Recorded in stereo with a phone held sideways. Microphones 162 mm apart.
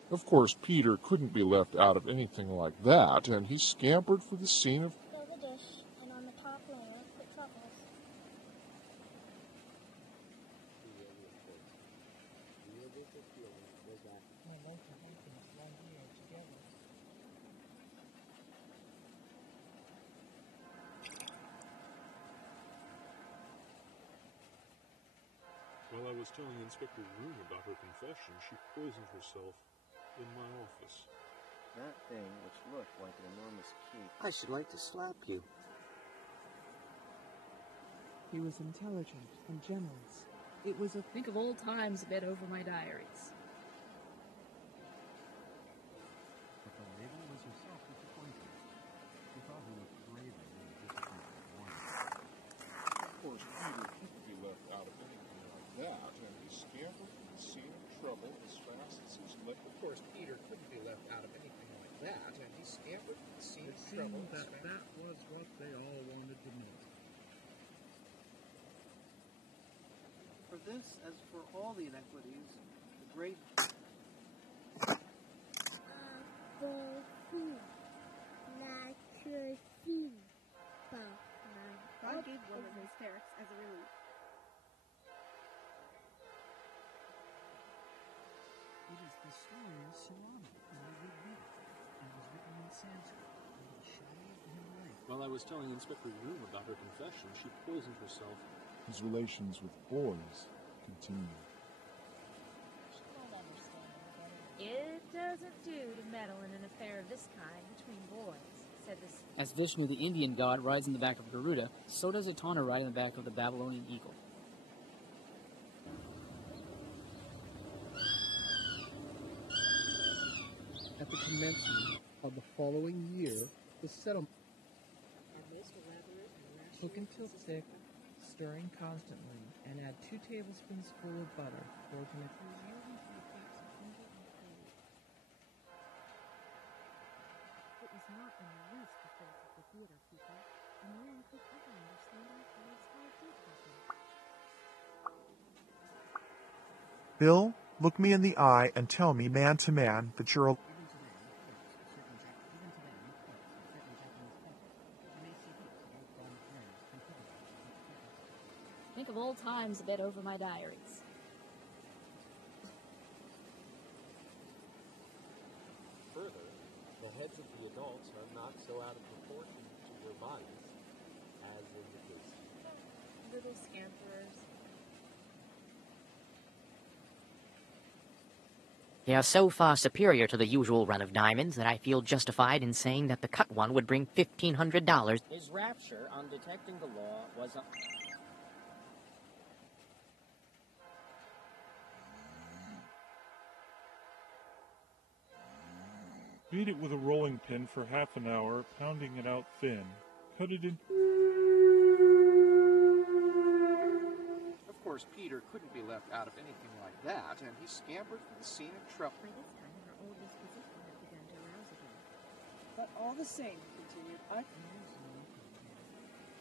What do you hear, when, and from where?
0.1 s a man speaking: 35° right (ahead or behind)
5.1 s a woman speaking: 30° left (ahead or behind)
10.8 s a man speaking: 60° left (ahead or behind)
14.4 s a woman speaking: 45° left (ahead or behind)
21.0 s a splash: 55° left (ahead or behind)
25.9 s a man speaking: 55° right (ahead or behind)
31.7 s a man speaking: 10° left (ahead or behind)
34.2 s a man speaking: 25° right (ahead or behind)
38.3 s a woman speaking: 35° right (ahead or behind)
41.1 s a woman speaking: 90° left
46.6 s a man speaking: 5° right (ahead or behind)
50.9 s a zipper: 15° left (ahead or behind)
53.0 s a man speaking: 50° right (ahead or behind)
59.6 s a man speaking: 85° right
63.6 s a man speaking: 80° left
70.5 s a man speaking: 10° right (ahead or behind)
73.6 s a crack: 20° left (ahead or behind)
75.9 s singing: 15° left (ahead or behind)
82.0 s a woman speaking: 80° right
88.9 s a man speaking: 80° left
95.1 s a man speaking: 35° right (ahead or behind)
98.9 s a man speaking: 35° right (ahead or behind)
102.9 s a woman speaking: 35° right (ahead or behind)
104.6 s a woman speaking: 5° right (ahead or behind)
109.4 s a man speaking: 30° left (ahead or behind)
115.9 s a bird: 30° left (ahead or behind)
121.0 s a man speaking: 75° left (ahead or behind)
123.3 s cutlery clinking: 55° right (ahead or behind)
125.3 s a man speaking: 80° left
126.8 s a woman speaking: 80° left
132.4 s a woman speaking: 85° right
137.8 s a woman speaking: 20° left (ahead or behind)
143.9 s a pop: 20° left (ahead or behind)
147.2 s a man speaking: 15° right (ahead or behind)
150.7 s a man speaking: 75° left (ahead or behind)
152.5 s a man speaking: 55° right (ahead or behind)
159.0 s a woman speaking: 35° left (ahead or behind)
162.6 s a snare drum: 20° right (ahead or behind)
166.2 s a man speaking: 30° right (ahead or behind)
172.6 s a woman speaking: 90° right
179.1 s a man speaking: 5° left (ahead or behind)
185.3 s a man speaking: 30° right (ahead or behind)
187.7 s a ringtone: 75° left (ahead or behind)
191.8 s snoring: 85° right
196.5 s a man speaking: 50° right (ahead or behind)
200.9 s a clunk: 85° right
204.7 s a man speaking: 5° left (ahead or behind)
209.2 s a woman speaking: 10° left (ahead or behind)
212.8 s a woman speaking: 60° left (ahead or behind)
214.5 s a man speaking: 70° left (ahead or behind)